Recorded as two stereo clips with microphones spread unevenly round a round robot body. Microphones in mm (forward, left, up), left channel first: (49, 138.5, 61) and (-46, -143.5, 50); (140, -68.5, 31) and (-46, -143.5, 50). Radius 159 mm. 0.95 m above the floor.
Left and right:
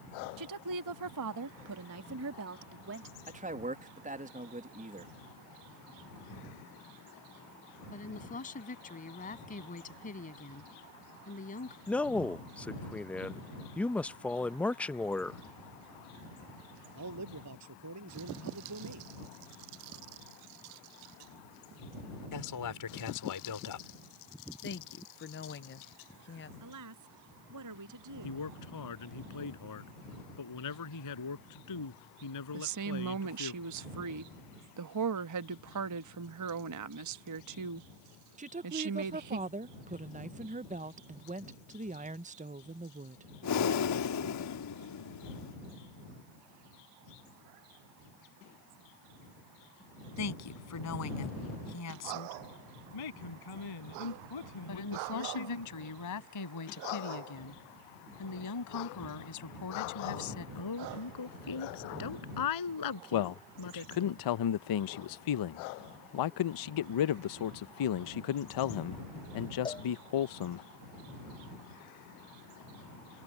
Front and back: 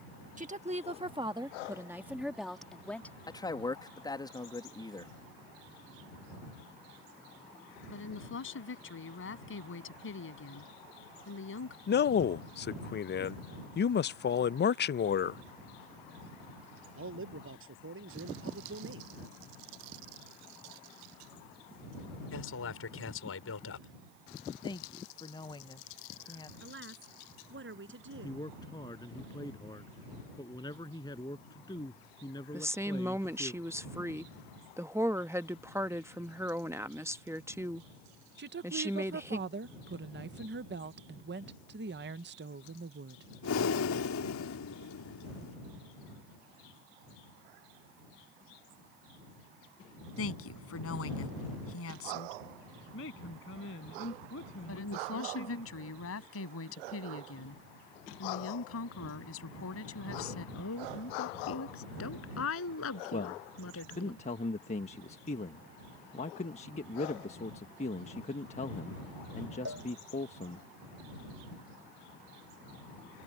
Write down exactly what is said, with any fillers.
She took leave of her father, put a knife in her belt, and went. I try work, but that is no good either. But in the flush of victory, wrath gave way to pity again, and the young... No, said Queen Anne. You must fall in marching order. All LibriVox recordings are in the public domain. Castle after castle I built up. Thank you for knowing it. Yeah. Alas, what are we to do? He worked hard and he played hard, but whenever he had work to do, he never let The same moment she was free, the horror had departed from her own atmosphere too. She took and leave she made of her father, put a knife in her belt, and went to the iron stove in the wood. Thank you for knowing it, he answered. Make him come in and put him But in the flush of victory, wrath gave way to pity again, and the young conqueror is reported to have said, "Oh, things don't I love you?" Well, she couldn't tell him the things she was feeling. Why couldn't she get rid of the sorts of feelings she couldn't tell him, and just be wholesome?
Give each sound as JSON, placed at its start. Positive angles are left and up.
{"t": 0.4, "sound": "a woman speaking", "azimuth_deg": -105}
{"t": 3.3, "sound": "a man speaking", "azimuth_deg": -45}
{"t": 7.9, "sound": "a woman speaking", "azimuth_deg": 5}
{"t": 11.9, "sound": "a man speaking", "azimuth_deg": -15}
{"t": 16.9, "sound": "a man speaking", "azimuth_deg": -145}
{"t": 22.3, "sound": "a man speaking", "azimuth_deg": 45}
{"t": 24.6, "sound": "a woman speaking", "azimuth_deg": 60}
{"t": 26.6, "sound": "a woman speaking", "azimuth_deg": -140}
{"t": 28.2, "sound": "a man speaking", "azimuth_deg": 100}
{"t": 32.5, "sound": "a woman speaking", "azimuth_deg": -80}
{"t": 38.4, "sound": "a woman speaking", "azimuth_deg": -165}
{"t": 43.4, "sound": "breathing", "azimuth_deg": 35}
{"t": 50.2, "sound": "a woman speaking", "azimuth_deg": 35}
{"t": 52.9, "sound": "a woman speaking", "azimuth_deg": 70}
{"t": 54.7, "sound": "a woman speaking", "azimuth_deg": 40}
{"t": 60.5, "sound": "a woman speaking", "azimuth_deg": 50}
{"t": 63.1, "sound": "a man speaking", "azimuth_deg": 85}
{"t": 69.7, "sound": "a cowbell", "azimuth_deg": 145}